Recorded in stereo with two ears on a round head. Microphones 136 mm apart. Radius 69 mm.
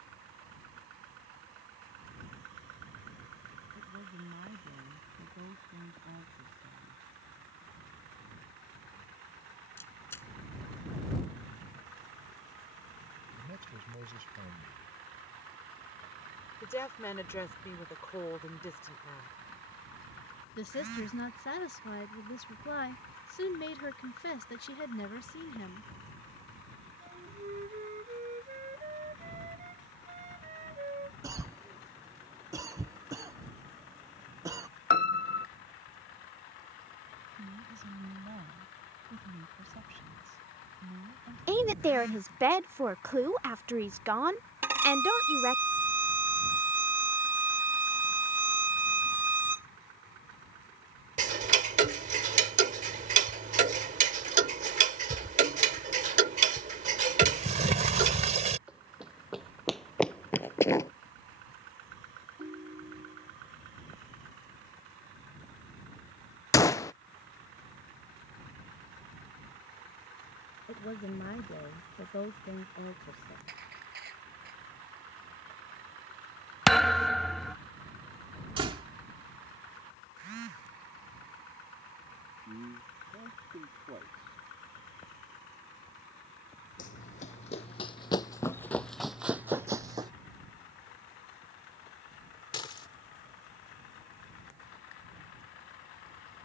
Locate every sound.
3.8 s a woman speaking: 85° right
9.8 s a camera shutter: 15° left (ahead or behind)
13.4 s a man speaking: 65° right (ahead or behind)
16.6 s a woman speaking: 15° left (ahead or behind)
20.6 s a woman speaking: 75° left (ahead or behind)
27.0 s a flute: 45° right (ahead or behind)
31.2 s a cough: 20° right (ahead or behind)
34.9 s a piano: 60° left (ahead or behind)
37.4 s a woman speaking: 50° right (ahead or behind)
41.5 s a woman speaking: 15° right (ahead or behind)
44.6 s a violin: 15° right (ahead or behind)
51.2 s ticking: 50° right (ahead or behind)
57.2 s a sliding door: 50° right (ahead or behind)
58.7 s running footsteps: 10° right (ahead or behind); by 60.9 s 20° left (ahead or behind)
62.4 s a ringtone: 35° right (ahead or behind)
66.5 s a gunshot: 20° left (ahead or behind)
70.7 s a woman speaking: 70° left (ahead or behind)
73.5 s dishes clattering: 65° right (ahead or behind)
76.7 s a thud: centre (ahead or behind)
78.6 s a door slam: 35° right (ahead or behind)
82.5 s a man speaking: 40° right (ahead or behind)
86.8 s running footsteps: 55° left (ahead or behind); by 90.1 s 25° right (ahead or behind)
92.5 s dishes clattering: 30° left (ahead or behind)